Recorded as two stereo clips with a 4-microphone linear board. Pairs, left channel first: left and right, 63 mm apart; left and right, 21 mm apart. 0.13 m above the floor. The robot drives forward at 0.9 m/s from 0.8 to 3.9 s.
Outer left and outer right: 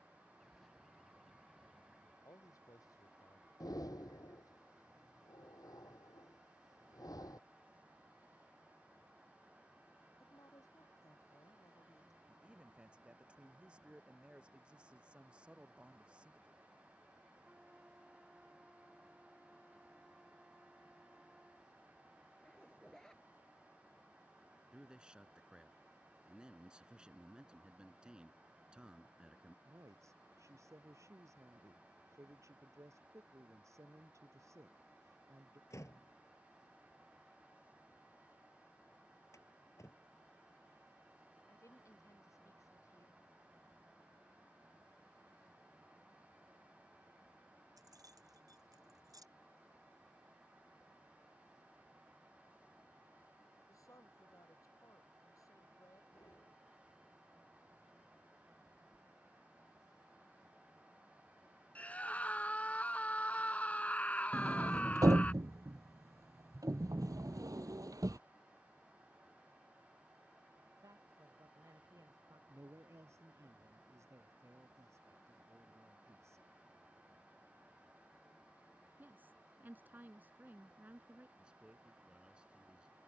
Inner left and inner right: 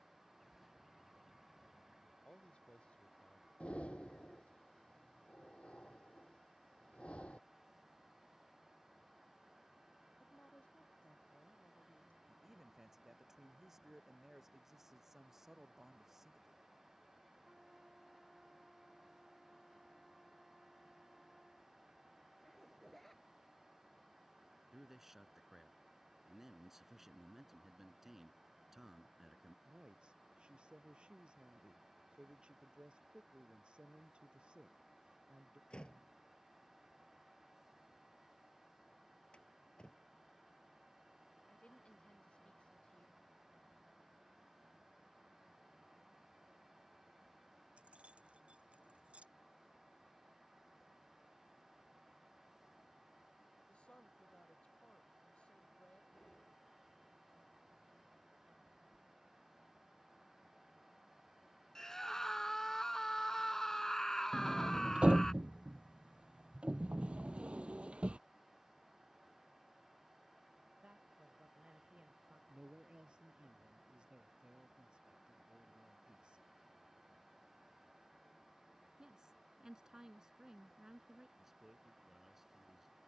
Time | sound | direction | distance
0.4 | a bird | centre (ahead or behind) | ?
2.2 | a man speaking | 60° left (ahead or behind) | ?
3.6 | breathing | 75° left (ahead or behind) | ?
10.2 | a woman speaking | 65° left (ahead or behind) | ?
12.3 | a man speaking | 15° right (ahead or behind) | ?
17.4 | a flute | 15° right (ahead or behind) | ?
22.4 | a zipper | 10° left (ahead or behind) | ?
24.7 | a man speaking | 15° right (ahead or behind) | ?
29.6 | a woman speaking | 55° right (ahead or behind) | ?
35.7 | a door slam | 55° left (ahead or behind) | ?
41.5 | a woman speaking | 55° left (ahead or behind) | ?
47.8 | keys jangling | 70° right (ahead or behind) | ?
53.7 | a woman speaking | 60° left (ahead or behind) | ?
56.1 | breathing | 65° left (ahead or behind) | ?
58.9 | a whoosh | 35° right (ahead or behind) | ?
61.8 | a scream | 25° left (ahead or behind) | ?
64.3 | a sliding door | 70° right (ahead or behind) | ?
70.8 | a man speaking | 60° right (ahead or behind) | ?
72.5 | a man speaking | 50° right (ahead or behind) | ?
79.0 | a woman speaking | 30° right (ahead or behind) | ?
81.4 | a man speaking | 15° right (ahead or behind) | ?